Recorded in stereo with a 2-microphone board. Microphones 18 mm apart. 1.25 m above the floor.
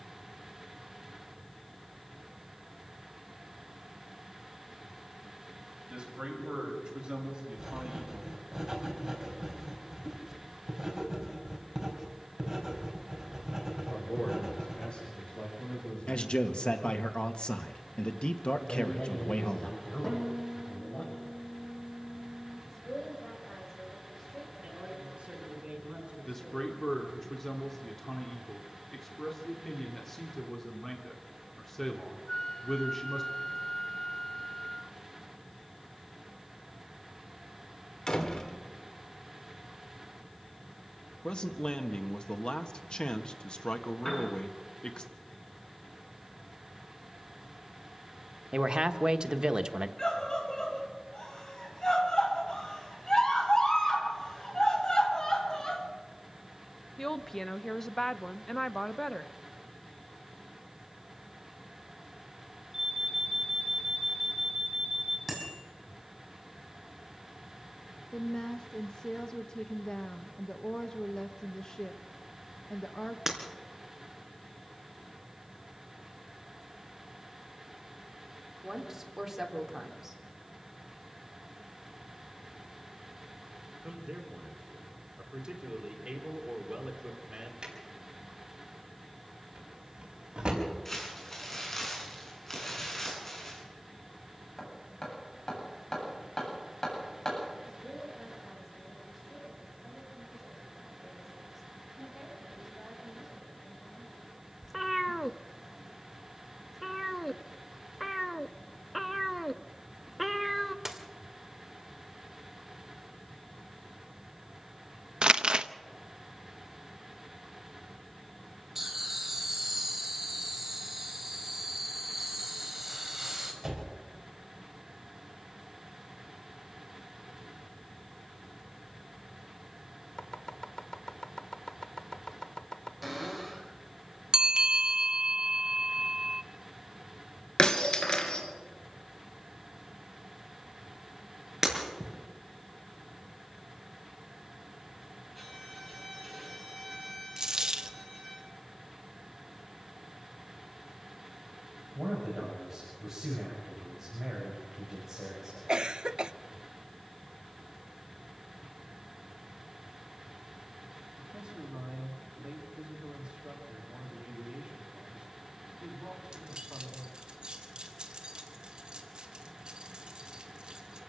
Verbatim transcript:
This great bird, which resembles a tawny eagle. As Jo sat by her aunt's side in the deep, dark carriage on the way home. This great bird, which resembles the tawny eagle, expressed the opinion that Sita was in Lanka, or Ceylon, whither she must... Crescent Landing was the last chance to strike a railway. Ex they were halfway to the village when a... The old piano here is a bad one, and I bought a better. The mast and sails were taken down, and the oars were left in the ship, and the ark... Once or several times. From their point of view, a particularly able or well-equipped man... One of the daughters was soon afterwards married to Jin Sarasate. Professor Ryan, late physical instructor of one of the aviation clubs, stood watching in front of him.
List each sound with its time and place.
5.9 s a man speaking: 60° right (ahead or behind), 7.5 m; by 8.6 s 45° right (ahead or behind), 7 m
7.6 s writing: 25° right (ahead or behind), 4 m
13.9 s a man speaking: 70° left (ahead or behind), 6 m
16.1 s a man speaking: 75° left (ahead or behind), 1.7 m
18.7 s a man speaking: 45° left (ahead or behind), 6.5 m
20.0 s a guitar: 35° left (ahead or behind), 9 m
22.7 s a woman speaking: 20° left (ahead or behind), 8 m
24.6 s a man speaking: 85° right, 6 m
26.2 s a man speaking: 20° left (ahead or behind), 3 m
32.3 s a flute: 40° left (ahead or behind), 1.4 m
38.1 s a door slam: 50° left (ahead or behind), 2.5 m
41.2 s a man speaking: 60° left (ahead or behind), 1.5 m
44.0 s a piano: 25° left (ahead or behind), 9 m
48.5 s a man speaking: 55° right (ahead or behind), 1.0 m
50.0 s a scream: 45° left (ahead or behind), 8.5 m
57.0 s a woman speaking: 20° left (ahead or behind), 0.6 m
62.7 s an alarm: 25° right (ahead or behind), 5.5 m
65.3 s a bicycle bell: 10° right (ahead or behind), 6 m
68.1 s a woman speaking: 40° left (ahead or behind), 1.0 m
73.3 s breaking glass: 15° right (ahead or behind), 3 m
78.6 s a woman speaking: 20° right (ahead or behind), 3.5 m
83.8 s a man speaking: 55° right (ahead or behind), 3 m
87.6 s a drawer: 55° right (ahead or behind), 5.5 m
90.8 s crumpling: 25° left (ahead or behind), 8.5 m
94.6 s hammering: 30° left (ahead or behind), 8 m
97.6 s a woman speaking: centre (ahead or behind), 8 m
104.6 s a cat meowing: centre (ahead or behind), 0.6 m
110.8 s a dropped coin: 15° right (ahead or behind), 2 m
115.2 s crumpling: 60° right (ahead or behind), 0.7 m
118.8 s laughter: 15° right (ahead or behind), 6 m
123.6 s a door slam: 25° right (ahead or behind), 4.5 m
130.2 s chopping: 50° left (ahead or behind), 1.3 m
133.0 s a cupboard door: centre (ahead or behind), 5 m
134.3 s a bell: 55° right (ahead or behind), 0.6 m
137.6 s breaking glass: 60° left (ahead or behind), 2.5 m
141.6 s breaking glass: 20° right (ahead or behind), 6.5 m
145.3 s a violin: 10° left (ahead or behind), 10 m
147.4 s a dropped coin: 35° right (ahead or behind), 1.0 m
151.9 s a man speaking: 15° right (ahead or behind), 6.5 m
155.7 s a cough: 60° right (ahead or behind), 0.5 m
161.2 s a man speaking: 60° right (ahead or behind), 3.5 m
166.3 s keys jangling: 60° right (ahead or behind), 2.5 m